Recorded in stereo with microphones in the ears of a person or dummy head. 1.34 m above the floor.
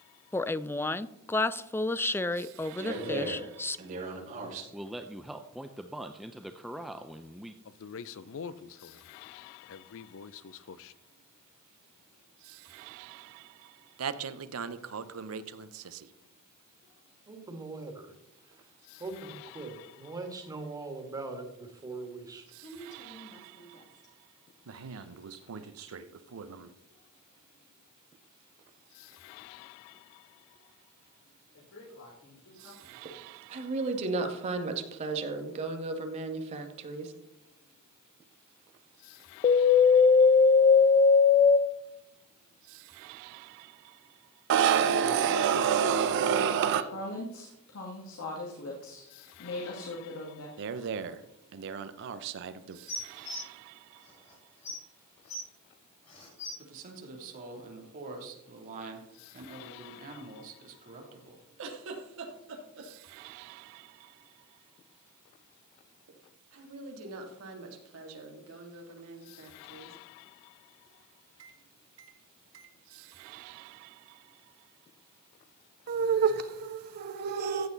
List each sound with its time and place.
0.3 s a woman speaking: 10° left (ahead or behind), 0.6 m
2.8 s a man speaking: 50° right (ahead or behind), 6 m
4.7 s a man speaking: 5° right (ahead or behind), 0.6 m
7.7 s a man speaking: 65° left (ahead or behind), 0.7 m
14.0 s a man speaking: 80° right, 1.1 m
17.3 s a man speaking: 15° right (ahead or behind), 1.7 m
22.6 s a woman speaking: 35° left (ahead or behind), 2.5 m
24.6 s a man speaking: 85° right, 0.9 m
31.5 s a man speaking: 85° left, 6 m
33.0 s a woman speaking: 40° right (ahead or behind), 1.9 m
39.4 s an alarm: 30° left (ahead or behind), 0.6 m
44.5 s a zipper: 55° right (ahead or behind), 0.7 m
46.9 s a woman speaking: 85° left, 2 m
50.6 s a man speaking: 70° right (ahead or behind), 0.9 m
52.9 s dishes clattering: 35° left (ahead or behind), 7 m
56.6 s a man speaking: 50° right (ahead or behind), 3 m
61.6 s a giggle: 75° right (ahead or behind), 3 m
66.1 s a woman speaking: 85° right, 3 m
71.4 s a microwave: 85° right, 1.4 m
75.9 s laughter: 45° right (ahead or behind), 1.2 m